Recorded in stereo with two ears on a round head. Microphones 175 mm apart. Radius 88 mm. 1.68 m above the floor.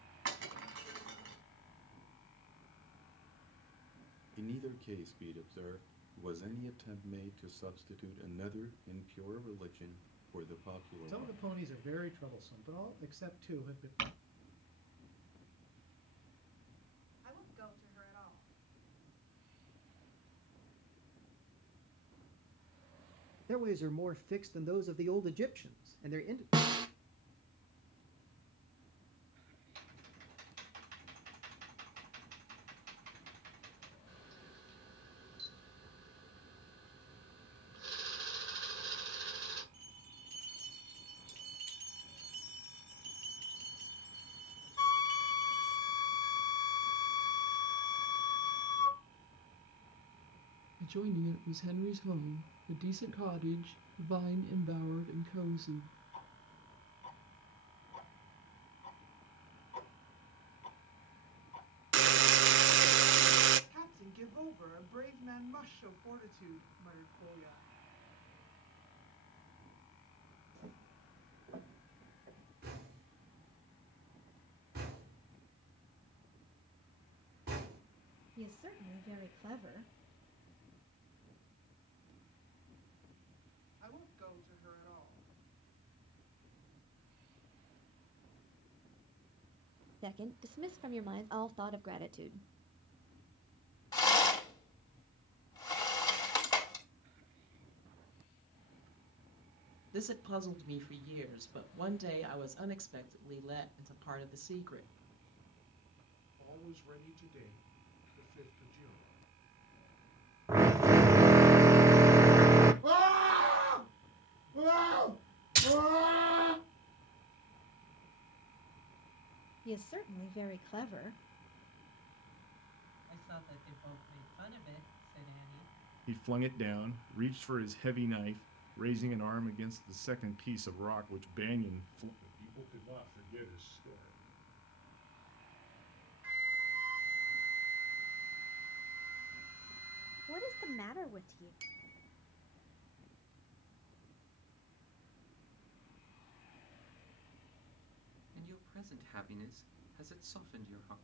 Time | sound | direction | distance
0.2 | breaking glass | 70° right (ahead or behind) | 5 m
4.4 | a man speaking | 30° right (ahead or behind) | 1.5 m
11.1 | a man speaking | 85° right | 1.2 m
14.0 | crumpling | 70° right (ahead or behind) | 4.5 m
17.2 | a woman speaking | 60° right (ahead or behind) | 7.5 m
23.5 | a man speaking | 50° right (ahead or behind) | 0.6 m
26.5 | a snare drum | 25° right (ahead or behind) | 1.0 m
29.8 | typing on a keyboard | 45° right (ahead or behind) | 5 m
34.1 | a camera shutter | 65° right (ahead or behind) | 5.5 m
39.7 | a bell | 60° right (ahead or behind) | 7.5 m
44.8 | a flute | 20° left (ahead or behind) | 0.6 m
50.8 | a woman speaking | 85° right | 0.9 m
56.1 | ticking | 35° left (ahead or behind) | 1.6 m
61.9 | a buzzer | 65° right (ahead or behind) | 0.7 m
63.7 | a woman speaking | 80° right | 3.5 m
70.5 | footsteps | 35° right (ahead or behind) | 4 m
72.6 | knocking | 55° right (ahead or behind) | 5 m
78.4 | a woman speaking | 20° right (ahead or behind) | 1.2 m
83.8 | a woman speaking | 50° right (ahead or behind) | 7 m
90.0 | a woman speaking | 25° right (ahead or behind) | 0.6 m
93.9 | a rattle | 20° left (ahead or behind) | 1.9 m
99.9 | a woman speaking | 75° right (ahead or behind) | 2 m
106.4 | a man speaking | 80° right | 3.5 m
110.5 | a drill | 15° right (ahead or behind) | 0.8 m
112.8 | a scream | 65° right (ahead or behind) | 2.5 m
115.5 | a splash | 50° right (ahead or behind) | 6 m
119.7 | a woman speaking | 25° left (ahead or behind) | 0.9 m
123.1 | a woman speaking | 65° right (ahead or behind) | 8 m
126.1 | a man speaking | 75° right (ahead or behind) | 0.8 m
132.2 | a man speaking | 45° right (ahead or behind) | 4.5 m
136.2 | a flute | 10° right (ahead or behind) | 1.1 m
140.3 | a woman speaking | 15° left (ahead or behind) | 0.9 m
141.6 | a bell | 80° right | 3 m
148.3 | a man speaking | 80° right | 2 m